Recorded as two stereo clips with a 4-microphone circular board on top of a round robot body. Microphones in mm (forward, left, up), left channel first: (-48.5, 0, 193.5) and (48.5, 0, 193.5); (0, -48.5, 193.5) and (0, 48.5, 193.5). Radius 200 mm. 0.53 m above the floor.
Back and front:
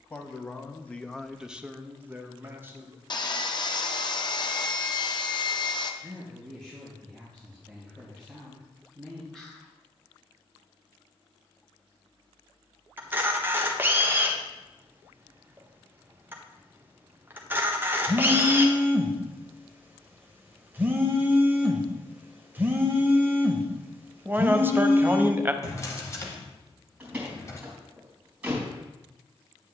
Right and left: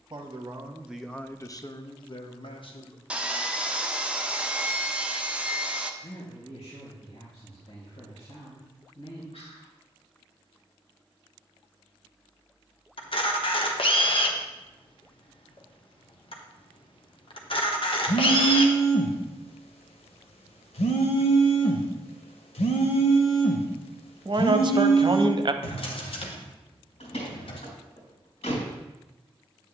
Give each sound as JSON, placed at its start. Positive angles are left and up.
{"t": 0.1, "sound": "a man speaking", "azimuth_deg": 120, "distance_m": 1.2}
{"t": 3.1, "sound": "sawing", "azimuth_deg": 165, "distance_m": 1.1}
{"t": 6.0, "sound": "a man speaking", "azimuth_deg": -100, "distance_m": 3.0}
{"t": 9.3, "sound": "whispering", "azimuth_deg": -95, "distance_m": 2.5}
{"t": 13.0, "sound": "a camera shutter", "azimuth_deg": -70, "distance_m": 1.3}
{"t": 18.1, "sound": "a phone buzzing", "azimuth_deg": -75, "distance_m": 0.8}
{"t": 24.2, "sound": "a man speaking", "azimuth_deg": 65, "distance_m": 0.9}
{"t": 25.6, "sound": "a drawer", "azimuth_deg": -120, "distance_m": 0.8}
{"t": 27.0, "sound": "a door slam", "azimuth_deg": -75, "distance_m": 4.0}